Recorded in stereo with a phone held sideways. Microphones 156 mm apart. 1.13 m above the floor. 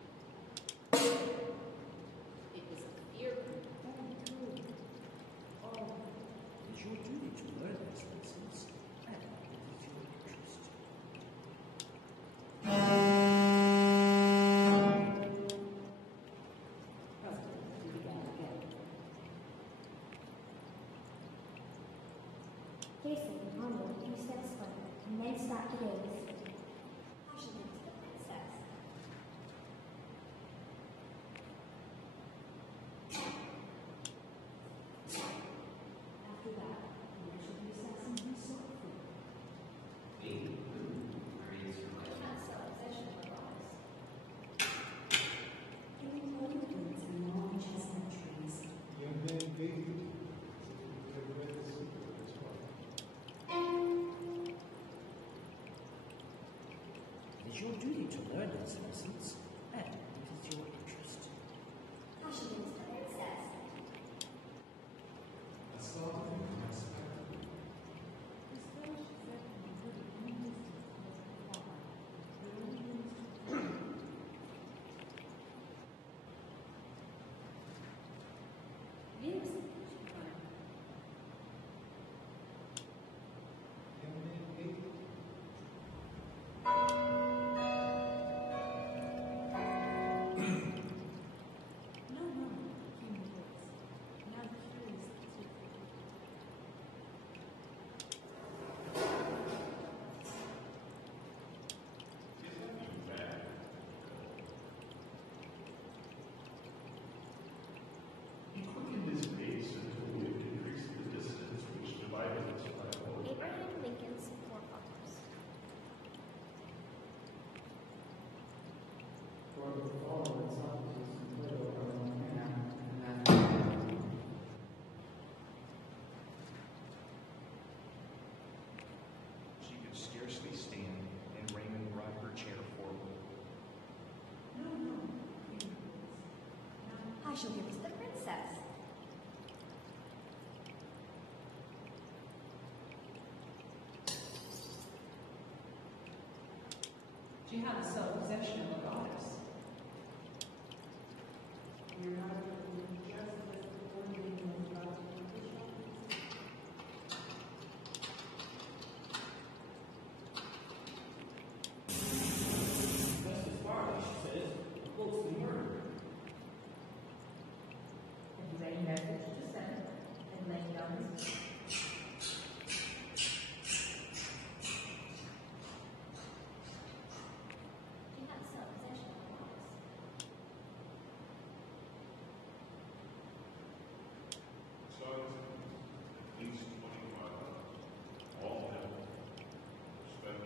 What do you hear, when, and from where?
0.9 s a snare drum: 20° left (ahead or behind), 0.6 m
2.5 s a woman speaking: 45° right (ahead or behind), 0.9 m
3.8 s a woman speaking: 15° right (ahead or behind), 0.6 m
6.6 s a man speaking: 75° right (ahead or behind), 0.7 m
12.6 s an alarm: 20° right (ahead or behind), 2.5 m
17.2 s a man speaking: 50° left (ahead or behind), 1.0 m
23.0 s a woman speaking: 20° right (ahead or behind), 0.6 m
27.2 s a woman speaking: 40° left (ahead or behind), 1.1 m
33.1 s chopping: 60° left (ahead or behind), 2.5 m
36.2 s a woman speaking: 40° left (ahead or behind), 0.8 m
40.1 s a man speaking: 60° right (ahead or behind), 2 m
42.0 s a woman speaking: 70° right (ahead or behind), 1.8 m
44.6 s a camera shutter: 50° left (ahead or behind), 0.6 m
46.0 s a woman speaking: 60° left (ahead or behind), 2 m
48.9 s a man speaking: 40° right (ahead or behind), 0.9 m
53.5 s a violin: 25° right (ahead or behind), 1.5 m
57.4 s a man speaking: 60° left (ahead or behind), 0.5 m
62.2 s a woman speaking: 60° left (ahead or behind), 1.7 m
65.7 s a man speaking: 60° left (ahead or behind), 1.8 m
68.5 s a woman speaking: 30° left (ahead or behind), 0.5 m
73.5 s a cough: 25° left (ahead or behind), 0.6 m
79.2 s a woman speaking: 35° right (ahead or behind), 0.7 m
83.9 s a man speaking: 5° right (ahead or behind), 1.4 m
85.8 s a bell: 10° left (ahead or behind), 1.1 m
90.4 s throat clearing: 30° left (ahead or behind), 0.7 m
92.1 s a woman speaking: 30° left (ahead or behind), 0.7 m
98.2 s a sliding door: 55° right (ahead or behind), 1.4 m
102.4 s a man speaking: 50° right (ahead or behind), 2 m
108.5 s a man speaking: 45° left (ahead or behind), 2 m
113.2 s a woman speaking: centre (ahead or behind), 0.6 m
119.6 s a man speaking: 55° right (ahead or behind), 1.2 m
123.2 s a door slam: 50° left (ahead or behind), 0.5 m
129.6 s a man speaking: 5° right (ahead or behind), 0.8 m
134.5 s a woman speaking: 15° right (ahead or behind), 2.5 m
137.2 s a woman speaking: 5° right (ahead or behind), 0.8 m
144.1 s cutlery clinking: 5° left (ahead or behind), 0.7 m
147.5 s a woman speaking: 70° right (ahead or behind), 1.3 m
151.9 s a woman speaking: 35° right (ahead or behind), 1.5 m
156.1 s typing on a keyboard: 35° left (ahead or behind), 0.6 m
161.9 s frying: 45° left (ahead or behind), 0.9 m
163.2 s a man speaking: 55° right (ahead or behind), 0.9 m
168.4 s a woman speaking: 15° right (ahead or behind), 2.5 m
171.2 s chewing: 80° right, 2 m
178.1 s a woman speaking: 45° left (ahead or behind), 1.0 m
184.9 s a man speaking: 60° right (ahead or behind), 1.8 m